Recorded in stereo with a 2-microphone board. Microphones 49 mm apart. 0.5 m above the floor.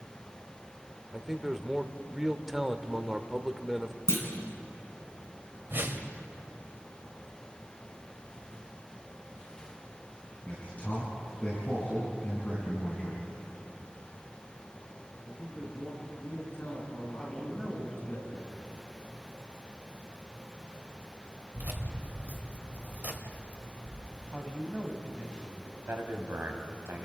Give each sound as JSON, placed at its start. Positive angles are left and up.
{"t": 1.1, "sound": "a man speaking", "side_deg": -5, "distance_m": 1.1}
{"t": 4.1, "sound": "a clunk", "side_deg": 65, "distance_m": 3.5}
{"t": 5.7, "sound": "a whoosh", "side_deg": -45, "distance_m": 1.9}
{"t": 10.5, "sound": "a man speaking", "side_deg": 30, "distance_m": 3.5}
{"t": 15.2, "sound": "a man speaking", "side_deg": 45, "distance_m": 4.5}
{"t": 17.2, "sound": "a man speaking", "side_deg": 10, "distance_m": 3.0}
{"t": 21.6, "sound": "keys jangling", "side_deg": -35, "distance_m": 1.8}
{"t": 24.3, "sound": "a man speaking", "side_deg": -30, "distance_m": 3.0}
{"t": 25.9, "sound": "a man speaking", "side_deg": -55, "distance_m": 2.5}